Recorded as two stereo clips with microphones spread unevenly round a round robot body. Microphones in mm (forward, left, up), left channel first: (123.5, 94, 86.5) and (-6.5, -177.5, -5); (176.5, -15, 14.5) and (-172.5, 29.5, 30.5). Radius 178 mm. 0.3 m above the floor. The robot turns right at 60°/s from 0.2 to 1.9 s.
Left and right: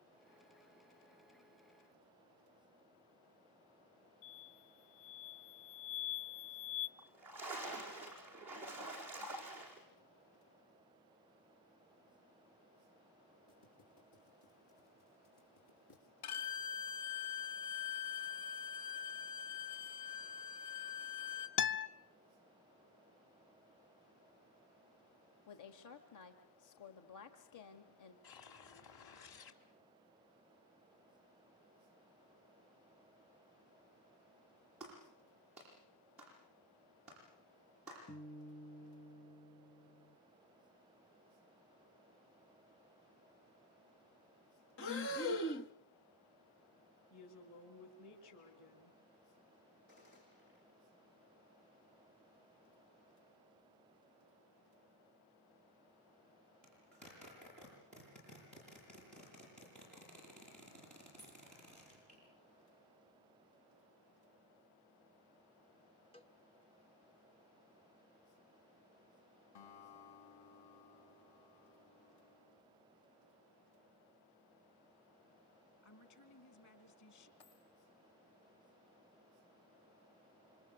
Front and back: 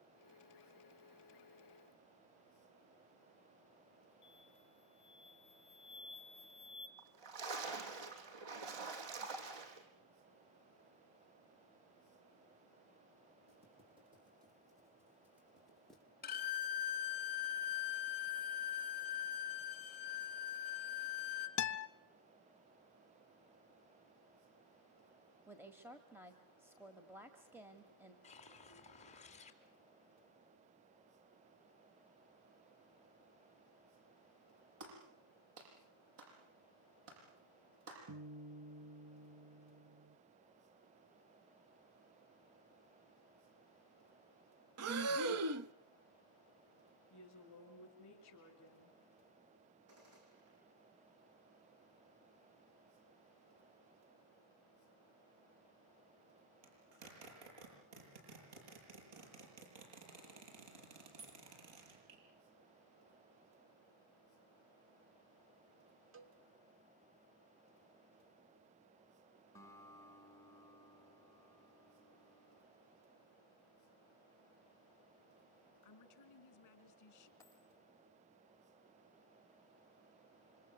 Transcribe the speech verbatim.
With a sharp knife, score the black skin and He is alone with nature again. I'm returning His Majesty's ship.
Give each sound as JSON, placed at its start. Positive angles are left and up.
{"t": 4.2, "sound": "an explosion", "azimuth_deg": 40, "distance_m": 1.2}
{"t": 7.0, "sound": "a splash", "azimuth_deg": 160, "distance_m": 4.5}
{"t": 13.5, "sound": "footsteps", "azimuth_deg": 100, "distance_m": 6.5}
{"t": 16.2, "sound": "a violin", "azimuth_deg": 55, "distance_m": 3.5}
{"t": 21.6, "sound": "a guitar", "azimuth_deg": 35, "distance_m": 1.0}
{"t": 25.5, "sound": "a woman speaking", "azimuth_deg": 90, "distance_m": 1.6}
{"t": 28.2, "sound": "a whoosh", "azimuth_deg": 60, "distance_m": 3.0}
{"t": 34.8, "sound": "a clap", "azimuth_deg": 160, "distance_m": 9.0}
{"t": 38.1, "sound": "a guitar", "azimuth_deg": 130, "distance_m": 0.9}
{"t": 44.8, "sound": "breathing", "azimuth_deg": 120, "distance_m": 0.8}
{"t": 47.1, "sound": "a woman speaking", "azimuth_deg": 45, "distance_m": 5.0}
{"t": 49.9, "sound": "a gunshot", "azimuth_deg": 120, "distance_m": 8.0}
{"t": 56.6, "sound": "a zipper", "azimuth_deg": 155, "distance_m": 9.0}
{"t": 61.2, "sound": "keys jangling", "azimuth_deg": 115, "distance_m": 5.0}
{"t": 66.1, "sound": "a cowbell", "azimuth_deg": 150, "distance_m": 1.8}
{"t": 69.5, "sound": "a guitar", "azimuth_deg": 75, "distance_m": 1.5}
{"t": 75.8, "sound": "a woman speaking", "azimuth_deg": 30, "distance_m": 3.0}
{"t": 77.4, "sound": "a dropped coin", "azimuth_deg": 75, "distance_m": 8.0}